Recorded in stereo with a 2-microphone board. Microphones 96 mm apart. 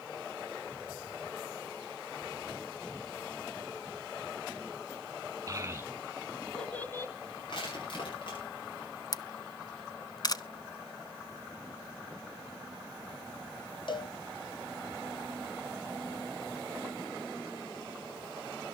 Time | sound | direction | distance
5.5 | a child speaking | 35° right (ahead or behind) | 0.8 m
7.5 | crushing | 55° left (ahead or behind) | 9 m
9.1 | a camera shutter | 45° left (ahead or behind) | 0.5 m
13.9 | a cowbell | 55° left (ahead or behind) | 1.0 m